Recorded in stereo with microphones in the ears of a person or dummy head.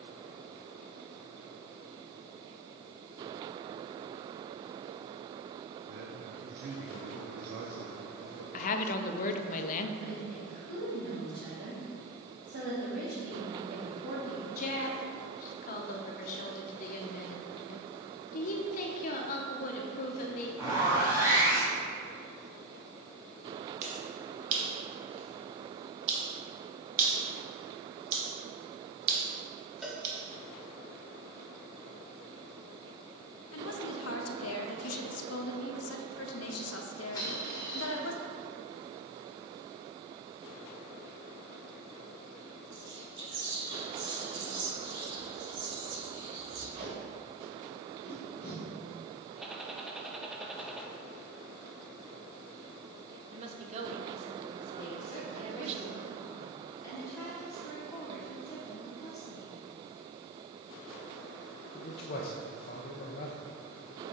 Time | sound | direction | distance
5.9 | a man speaking | 60° right (ahead or behind) | 0.7 m
8.5 | a woman speaking | 50° left (ahead or behind) | 0.6 m
10.0 | a woman speaking | 55° right (ahead or behind) | 2 m
14.6 | a woman speaking | 50° left (ahead or behind) | 0.8 m
20.6 | a zipper | 15° right (ahead or behind) | 1.9 m
23.8 | a finger snap | 50° right (ahead or behind) | 1.4 m
29.8 | a cowbell | centre (ahead or behind) | 1.0 m
33.5 | a woman speaking | 75° left (ahead or behind) | 0.7 m
37.1 | a dropped coin | 20° left (ahead or behind) | 1.6 m
42.7 | whispering | 55° right (ahead or behind) | 1.2 m
46.8 | tape being pulled | 35° right (ahead or behind) | 1.4 m
49.4 | a gunshot | 5° right (ahead or behind) | 0.7 m
53.3 | a woman speaking | 40° right (ahead or behind) | 0.9 m
54.8 | a woman speaking | 15° left (ahead or behind) | 1.5 m
61.7 | a man speaking | 40° left (ahead or behind) | 0.6 m